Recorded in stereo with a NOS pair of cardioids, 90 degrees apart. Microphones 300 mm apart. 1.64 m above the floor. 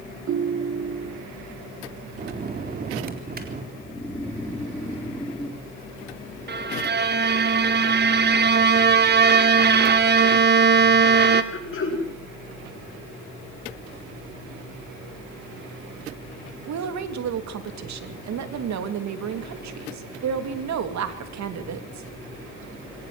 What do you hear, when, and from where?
0.3 s a ringtone: 45° right, 1.5 m
2.2 s a bell: 30° right, 4 m
3.8 s snoring: 5° left, 4 m
6.5 s a violin: 35° right, 1.8 m
11.5 s throat clearing: 45° left, 8.5 m
16.6 s a woman speaking: 65° right, 3 m